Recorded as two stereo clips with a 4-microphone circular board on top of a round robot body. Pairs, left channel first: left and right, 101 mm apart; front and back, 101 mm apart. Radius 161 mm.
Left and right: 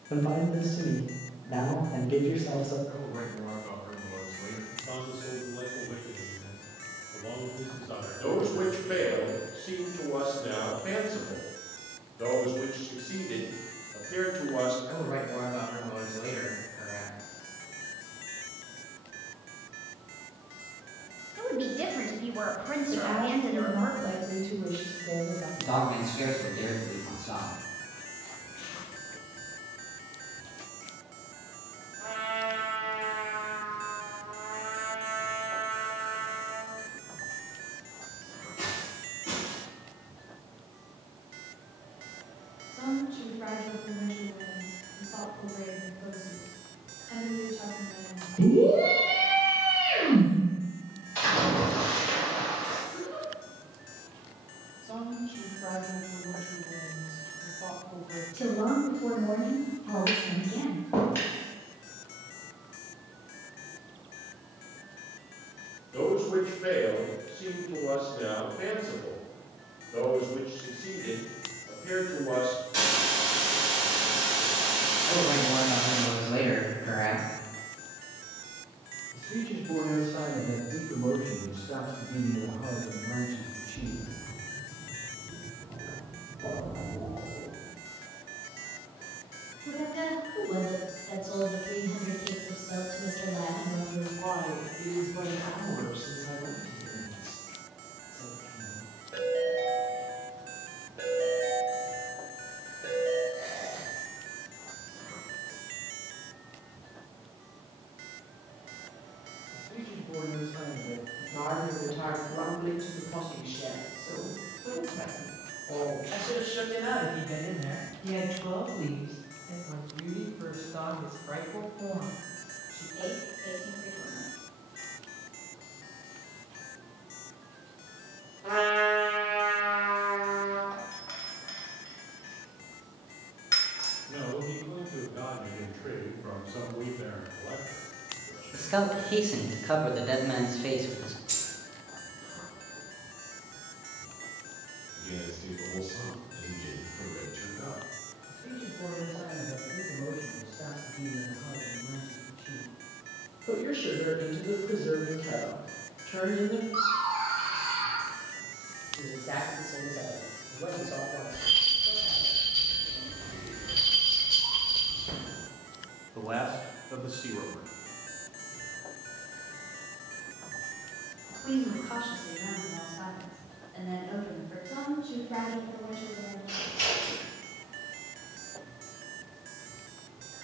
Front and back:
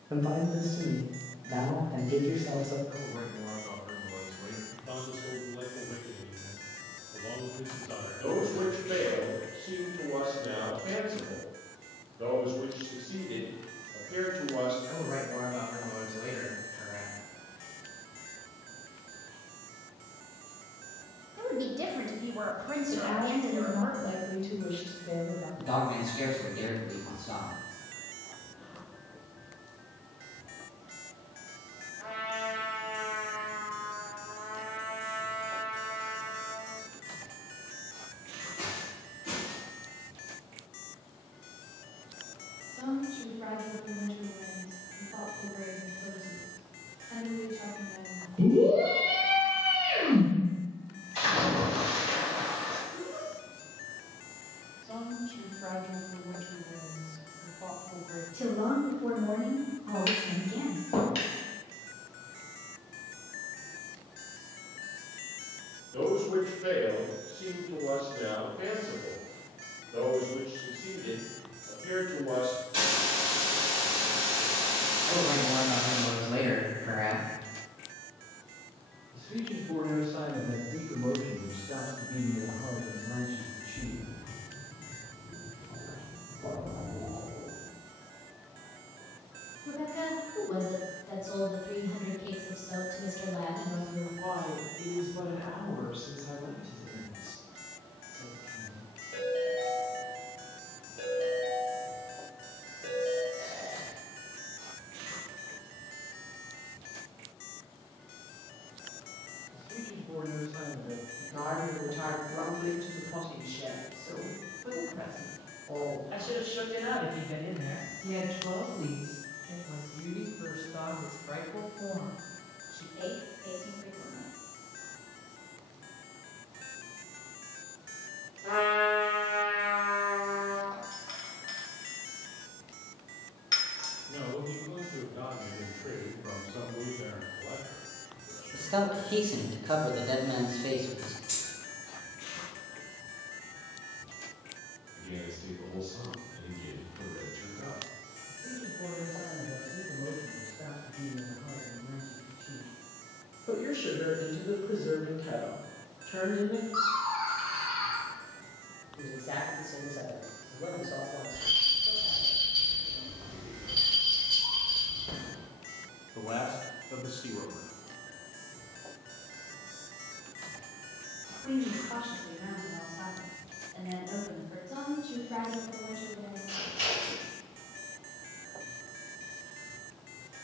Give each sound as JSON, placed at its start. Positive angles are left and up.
{"t": 0.1, "sound": "a man speaking", "azimuth_deg": 125, "distance_m": 0.5}
{"t": 2.9, "sound": "a man speaking", "azimuth_deg": 150, "distance_m": 1.4}
{"t": 4.7, "sound": "a man speaking", "azimuth_deg": 50, "distance_m": 0.9}
{"t": 8.2, "sound": "a man speaking", "azimuth_deg": 175, "distance_m": 0.9}
{"t": 14.9, "sound": "a man speaking", "azimuth_deg": -140, "distance_m": 1.4}
{"t": 21.4, "sound": "a woman speaking", "azimuth_deg": -155, "distance_m": 0.6}
{"t": 22.9, "sound": "a woman speaking", "azimuth_deg": -25, "distance_m": 0.7}
{"t": 25.6, "sound": "a man speaking", "azimuth_deg": 45, "distance_m": 0.7}
{"t": 32.0, "sound": "a trumpet", "azimuth_deg": -90, "distance_m": 0.6}
{"t": 38.6, "sound": "footsteps", "azimuth_deg": 155, "distance_m": 1.5}
{"t": 42.7, "sound": "a woman speaking", "azimuth_deg": 160, "distance_m": 1.5}
{"t": 48.4, "sound": "a scream", "azimuth_deg": 150, "distance_m": 1.3}
{"t": 51.1, "sound": "a splash", "azimuth_deg": 160, "distance_m": 1.4}
{"t": 52.9, "sound": "a giggle", "azimuth_deg": 175, "distance_m": 1.2}
{"t": 54.8, "sound": "a woman speaking", "azimuth_deg": -100, "distance_m": 0.8}
{"t": 58.3, "sound": "a woman speaking", "azimuth_deg": 160, "distance_m": 1.7}
{"t": 60.1, "sound": "tapping", "azimuth_deg": 20, "distance_m": 0.6}
{"t": 65.9, "sound": "a man speaking", "azimuth_deg": 160, "distance_m": 1.0}
{"t": 72.7, "sound": "a hiss", "azimuth_deg": -145, "distance_m": 1.5}
{"t": 75.0, "sound": "a man speaking", "azimuth_deg": 135, "distance_m": 1.3}
{"t": 79.1, "sound": "a man speaking", "azimuth_deg": 150, "distance_m": 1.0}
{"t": 83.7, "sound": "a splash", "azimuth_deg": 150, "distance_m": 1.8}
{"t": 89.7, "sound": "a woman speaking", "azimuth_deg": 65, "distance_m": 1.1}
{"t": 94.2, "sound": "a woman speaking", "azimuth_deg": 160, "distance_m": 1.2}
{"t": 99.1, "sound": "a ringtone", "azimuth_deg": -155, "distance_m": 0.6}
{"t": 103.3, "sound": "a squeak", "azimuth_deg": -125, "distance_m": 0.6}
{"t": 109.5, "sound": "a man speaking", "azimuth_deg": 80, "distance_m": 1.1}
{"t": 111.2, "sound": "a woman speaking", "azimuth_deg": 115, "distance_m": 1.1}
{"t": 116.1, "sound": "a man speaking", "azimuth_deg": 165, "distance_m": 1.6}
{"t": 118.0, "sound": "a woman speaking", "azimuth_deg": 170, "distance_m": 1.6}
{"t": 119.7, "sound": "a woman speaking", "azimuth_deg": -30, "distance_m": 0.9}
{"t": 123.0, "sound": "a woman speaking", "azimuth_deg": 165, "distance_m": 1.4}
{"t": 128.4, "sound": "a trumpet", "azimuth_deg": -160, "distance_m": 0.7}
{"t": 130.7, "sound": "a doorbell", "azimuth_deg": 40, "distance_m": 0.6}
{"t": 134.1, "sound": "a man speaking", "azimuth_deg": -150, "distance_m": 1.2}
{"t": 138.5, "sound": "a man speaking", "azimuth_deg": -170, "distance_m": 0.6}
{"t": 141.3, "sound": "a dropped coin", "azimuth_deg": -95, "distance_m": 0.5}
{"t": 144.9, "sound": "a man speaking", "azimuth_deg": -145, "distance_m": 1.5}
{"t": 148.3, "sound": "a man speaking", "azimuth_deg": 175, "distance_m": 1.4}
{"t": 153.5, "sound": "a woman speaking", "azimuth_deg": 55, "distance_m": 0.6}
{"t": 156.7, "sound": "laughter", "azimuth_deg": -105, "distance_m": 0.6}
{"t": 159.0, "sound": "a man speaking", "azimuth_deg": 30, "distance_m": 0.7}
{"t": 161.3, "sound": "a rattle", "azimuth_deg": -130, "distance_m": 0.5}
{"t": 166.2, "sound": "a man speaking", "azimuth_deg": -10, "distance_m": 0.5}
{"t": 171.3, "sound": "a woman speaking", "azimuth_deg": -175, "distance_m": 1.4}
{"t": 174.7, "sound": "a woman speaking", "azimuth_deg": 125, "distance_m": 0.8}
{"t": 176.5, "sound": "scissors", "azimuth_deg": 150, "distance_m": 1.6}